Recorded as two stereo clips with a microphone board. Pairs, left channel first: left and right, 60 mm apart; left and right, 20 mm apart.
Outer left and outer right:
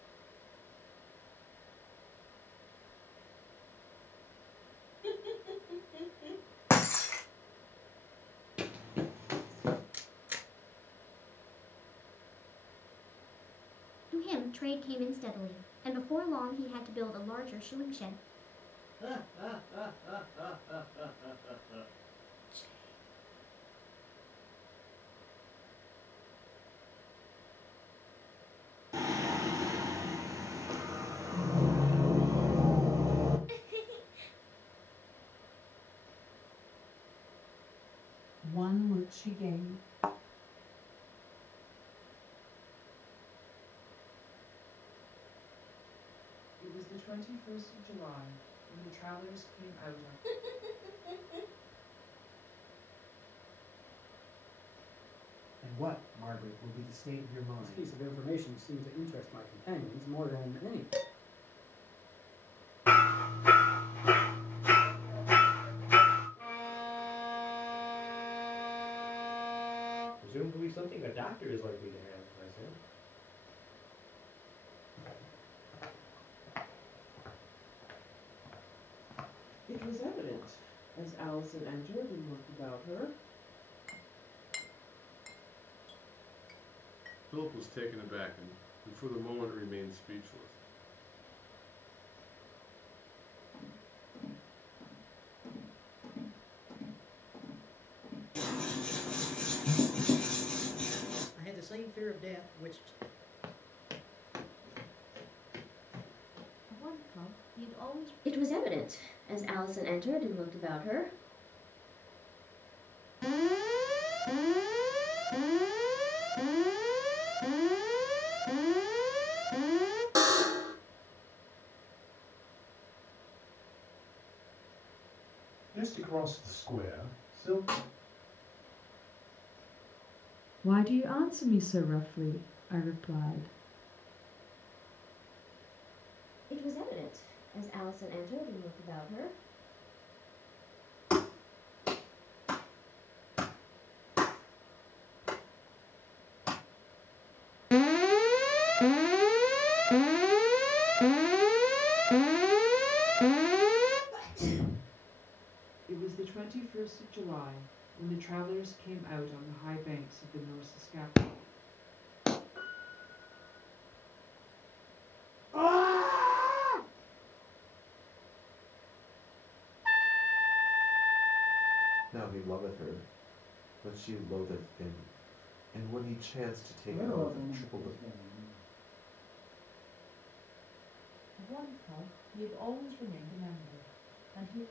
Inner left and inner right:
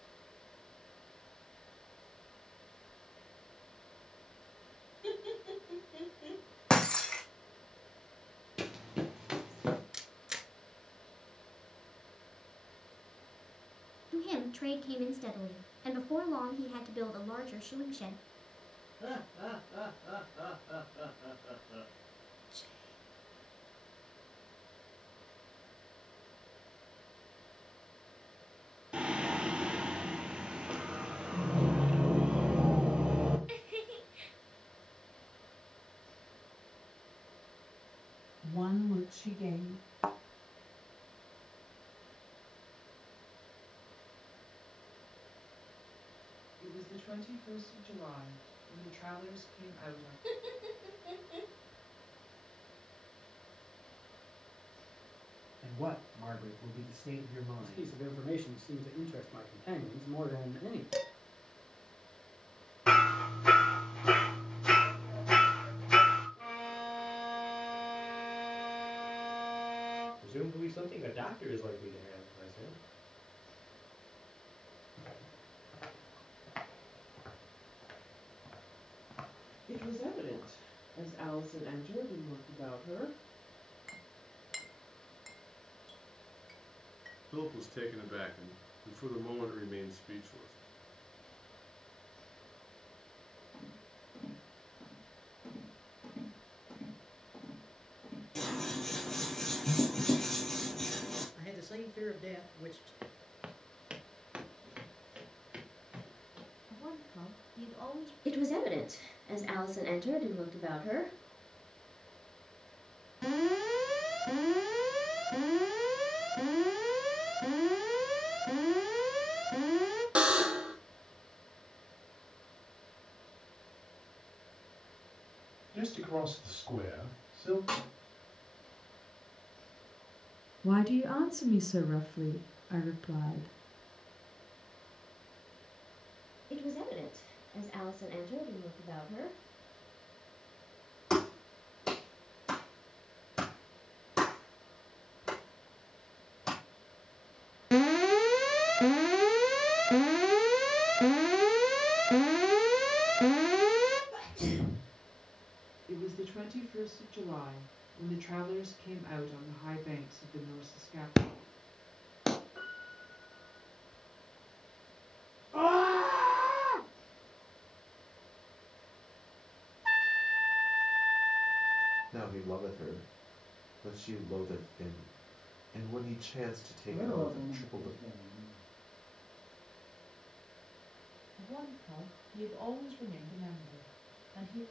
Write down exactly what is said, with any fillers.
To him, trade came in steadily, and before long he had to build a larger shoeing shed. One look she gave. It was the twenty-first of July when the travelers came out of And what, Margaret, will be the state of your mind? This piece of information seems to interest my companions more than any. Presumably something a doctor is likely to have, I assume. It was evident, as Allison entered and looked about her. Philip was taken aback and, and for the moment remained speechless. I had the same fear of death, which... One cup you'd always... It was evident, as Allison entered and looked about her. Just across the square, Silk. Why do you answer me so roughly? I replied. It was evident, as Allison entered and looked about her. It was the twenty-first of July when the travelers came out on the high banks of the North Saskatchewan. Now he loveth her, but she loatheth him, and when he chanced to take an oath and triple the... Of one cub he had always remained a member, and he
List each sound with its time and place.
5.0 s laughter: 35° left (ahead or behind), 4 m; by 6.4 s 30° left (ahead or behind), 3 m
6.7 s breaking glass: 45° left (ahead or behind), 1.4 m
8.6 s running footsteps: 15° right (ahead or behind), 0.7 m; by 9.8 s 50° right (ahead or behind), 2.5 m
9.9 s a camera shutter: 30° right (ahead or behind), 0.9 m
14.1 s a woman speaking: 20° left (ahead or behind), 1.1 m
19.0 s laughter: 5° right (ahead or behind), 2.5 m
22.5 s whispering: 30° left (ahead or behind), 1.6 m
28.9 s singing: 70° right (ahead or behind), 1.0 m
33.5 s a giggle: 65° right (ahead or behind), 0.6 m
38.4 s a woman speaking: 10° right (ahead or behind), 4.5 m
40.0 s a thud: 25° right (ahead or behind), 0.8 m
46.6 s a woman speaking: 70° left (ahead or behind), 4 m
50.2 s laughter: 65° right (ahead or behind), 4 m
55.6 s a man speaking: 55° right (ahead or behind), 4 m
57.6 s a man speaking: 65° left (ahead or behind), 3 m
60.9 s dishes clattering: 25° right (ahead or behind), 0.9 m
62.9 s hammering: 35° left (ahead or behind), 2.5 m
66.4 s a violin: 30° left (ahead or behind), 3.5 m
70.2 s a man speaking: 30° left (ahead or behind), 3.5 m
75.0 s footsteps: 55° left (ahead or behind), 3 m; by 80.5 s 20° right (ahead or behind), 1.7 m
79.7 s a woman speaking: 50° left (ahead or behind), 3 m
83.9 s a clink: centre (ahead or behind), 1.0 m
87.3 s a man speaking: 25° right (ahead or behind), 1.7 m
93.5 s a rattle: 70° left (ahead or behind), 3.5 m
98.3 s scissors: 20° left (ahead or behind), 2.5 m
101.3 s a man speaking: centre (ahead or behind), 1.6 m
103.0 s footsteps: 55° right (ahead or behind), 0.8 m; by 106.5 s 75° right (ahead or behind), 3.5 m
106.7 s a woman speaking: 20° left (ahead or behind), 1.1 m
108.2 s a woman speaking: 15° right (ahead or behind), 2 m
113.2 s an alarm: 5° left (ahead or behind), 2 m
120.2 s a buzzer: 75° right (ahead or behind), 1.1 m
125.7 s a man speaking: 60° right (ahead or behind), 4 m
127.7 s a snare drum: 35° left (ahead or behind), 5.5 m
130.6 s a woman speaking: 25° left (ahead or behind), 1.2 m
136.5 s a woman speaking: 55° left (ahead or behind), 2.5 m
141.1 s a clap: 20° left (ahead or behind), 5 m
147.7 s an alarm: 20° left (ahead or behind), 1.2 m
154.1 s a sneeze: 45° left (ahead or behind), 2.5 m
155.9 s a woman speaking: 35° right (ahead or behind), 2 m
161.2 s an explosion: 15° left (ahead or behind), 0.6 m
162.6 s a piano: 20° right (ahead or behind), 4.5 m
165.5 s a scream: 70° right (ahead or behind), 4 m
169.8 s a trumpet: 20° right (ahead or behind), 0.7 m
172.1 s a man speaking: 35° right (ahead or behind), 5 m
176.9 s a woman speaking: 60° right (ahead or behind), 2.5 m
181.4 s a woman speaking: 60° right (ahead or behind), 4.5 m